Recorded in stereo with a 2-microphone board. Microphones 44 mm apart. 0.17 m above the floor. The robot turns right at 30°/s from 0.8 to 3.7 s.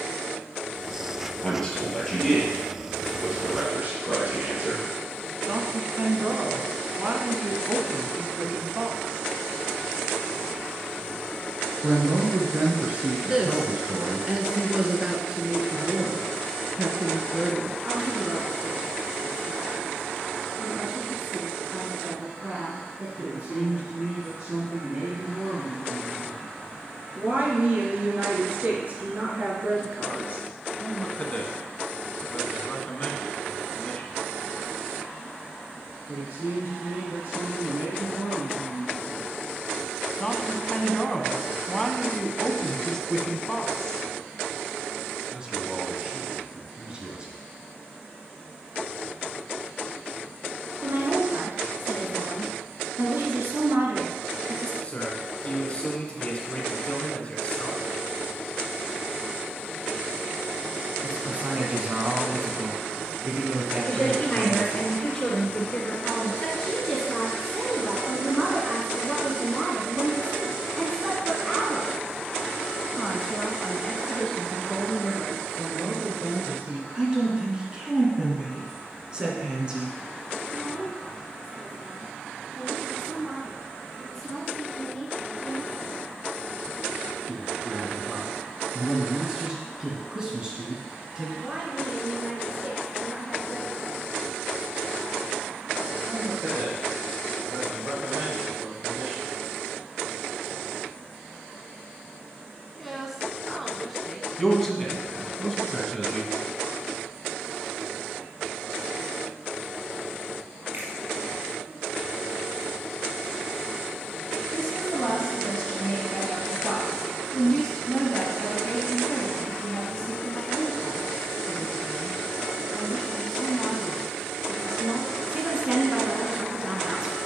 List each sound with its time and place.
1.4 s a man speaking: 155° left, 3.5 m; by 4.8 s 135° right, 3.5 m
5.5 s a woman speaking: 40° right (ahead or behind), 1.6 m
11.8 s a man speaking: 40° right (ahead or behind), 1.7 m
13.2 s a woman speaking: 20° right (ahead or behind), 1.7 m
17.9 s a woman speaking: 35° right (ahead or behind), 1.7 m
23.2 s a man speaking: 40° right (ahead or behind), 3.5 m
27.1 s a woman speaking: 40° right (ahead or behind), 2.5 m
30.8 s a man speaking: 35° left (ahead or behind), 1.2 m
36.1 s a man speaking: 65° right (ahead or behind), 4.5 m
40.2 s a woman speaking: 10° left (ahead or behind), 1.0 m
45.3 s a man speaking: 20° right (ahead or behind), 2.0 m
50.8 s a woman speaking: 60° right (ahead or behind), 2 m
54.8 s a man speaking: 30° left (ahead or behind), 1.8 m
61.0 s a man speaking: 35° right (ahead or behind), 1.4 m
63.9 s a woman speaking: 15° left (ahead or behind), 2 m
66.6 s a woman speaking: centre (ahead or behind), 1.2 m
73.0 s a woman speaking: 20° left (ahead or behind), 1.2 m
75.6 s a man speaking: 65° right (ahead or behind), 4 m
77.0 s a woman speaking: 20° right (ahead or behind), 2 m
80.5 s a woman speaking: centre (ahead or behind), 2.5 m
87.3 s a man speaking: 20° right (ahead or behind), 1.4 m
91.4 s a woman speaking: 20° right (ahead or behind), 2.5 m
96.0 s a man speaking: 65° right (ahead or behind), 3 m
102.8 s a woman speaking: centre (ahead or behind), 1.2 m
104.4 s a man speaking: 5° left (ahead or behind), 1.7 m
110.7 s a finger snap: 60° right (ahead or behind), 2.5 m
114.5 s a woman speaking: 20° left (ahead or behind), 3 m
120.2 s a woman speaking: 10° left (ahead or behind), 1.0 m
125.3 s a woman speaking: 25° right (ahead or behind), 1.5 m